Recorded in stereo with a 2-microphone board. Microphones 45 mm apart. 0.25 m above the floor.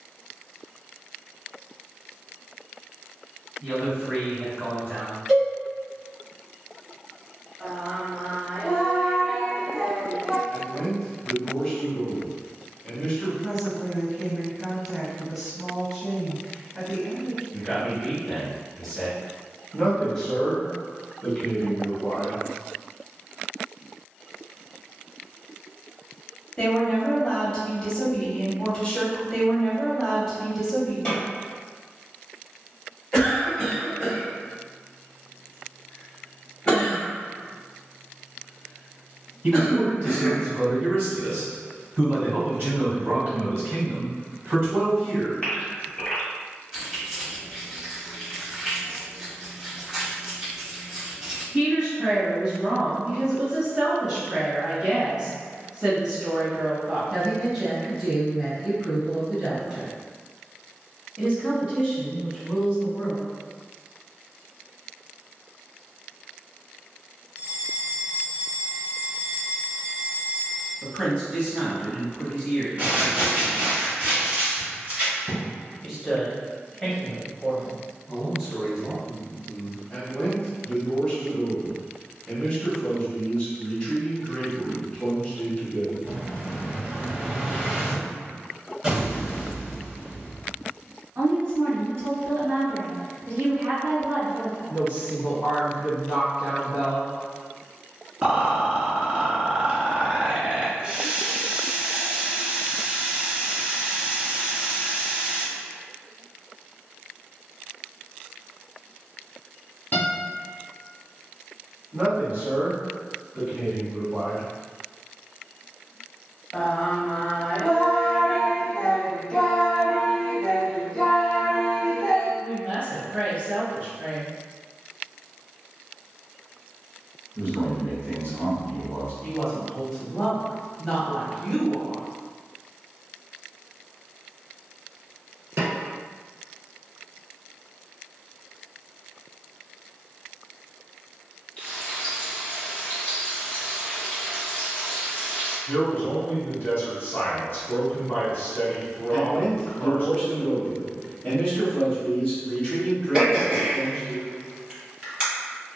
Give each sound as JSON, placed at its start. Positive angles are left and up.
{"t": 3.6, "sound": "a man speaking", "side_deg": -40, "distance_m": 2.0}
{"t": 5.3, "sound": "a cowbell", "side_deg": -10, "distance_m": 1.9}
{"t": 7.6, "sound": "singing", "side_deg": -10, "distance_m": 1.7}
{"t": 10.5, "sound": "a man speaking", "side_deg": 20, "distance_m": 1.1}
{"t": 13.4, "sound": "a woman speaking", "side_deg": -5, "distance_m": 2.0}
{"t": 17.5, "sound": "a man speaking", "side_deg": 0, "distance_m": 1.2}
{"t": 19.7, "sound": "a man speaking", "side_deg": 15, "distance_m": 1.1}
{"t": 26.6, "sound": "a woman speaking", "side_deg": 20, "distance_m": 1.0}
{"t": 29.3, "sound": "a woman speaking", "side_deg": 0, "distance_m": 0.9}
{"t": 31.1, "sound": "a snare drum", "side_deg": 20, "distance_m": 1.2}
{"t": 33.1, "sound": "a cough", "side_deg": 20, "distance_m": 1.6}
{"t": 39.4, "sound": "a man speaking", "side_deg": -50, "distance_m": 1.7}
{"t": 45.4, "sound": "a gasp", "side_deg": 30, "distance_m": 1.0}
{"t": 46.7, "sound": "keys jangling", "side_deg": -10, "distance_m": 1.1}
{"t": 51.5, "sound": "a woman speaking", "side_deg": -15, "distance_m": 1.2}
{"t": 57.1, "sound": "a woman speaking", "side_deg": -5, "distance_m": 1.6}
{"t": 61.2, "sound": "a woman speaking", "side_deg": -25, "distance_m": 1.6}
{"t": 67.4, "sound": "a bell", "side_deg": -50, "distance_m": 0.7}
{"t": 70.8, "sound": "a man speaking", "side_deg": 25, "distance_m": 1.2}
{"t": 72.8, "sound": "crumpling", "side_deg": -35, "distance_m": 1.2}
{"t": 75.8, "sound": "a man speaking", "side_deg": 5, "distance_m": 0.9}
{"t": 78.1, "sound": "a man speaking", "side_deg": -5, "distance_m": 1.9}
{"t": 79.9, "sound": "a man speaking", "side_deg": 15, "distance_m": 0.9}
{"t": 86.0, "sound": "an explosion", "side_deg": -15, "distance_m": 1.0}
{"t": 91.2, "sound": "a woman speaking", "side_deg": -55, "distance_m": 1.5}
{"t": 94.7, "sound": "a woman speaking", "side_deg": -40, "distance_m": 1.6}
{"t": 98.2, "sound": "a rattle", "side_deg": -25, "distance_m": 0.7}
{"t": 100.8, "sound": "a running tap", "side_deg": -25, "distance_m": 0.6}
{"t": 109.9, "sound": "a guitar", "side_deg": 45, "distance_m": 0.9}
{"t": 111.9, "sound": "a man speaking", "side_deg": -35, "distance_m": 1.9}
{"t": 116.5, "sound": "singing", "side_deg": 20, "distance_m": 0.5}
{"t": 122.4, "sound": "a woman speaking", "side_deg": -30, "distance_m": 1.2}
{"t": 127.3, "sound": "a man speaking", "side_deg": -40, "distance_m": 1.4}
{"t": 129.2, "sound": "a woman speaking", "side_deg": 15, "distance_m": 1.0}
{"t": 135.6, "sound": "a snare drum", "side_deg": -75, "distance_m": 0.6}
{"t": 141.6, "sound": "frying", "side_deg": 20, "distance_m": 1.6}
{"t": 145.7, "sound": "a man speaking", "side_deg": 35, "distance_m": 1.1}
{"t": 149.1, "sound": "a man speaking", "side_deg": 20, "distance_m": 1.1}
{"t": 153.1, "sound": "throat clearing", "side_deg": -20, "distance_m": 1.5}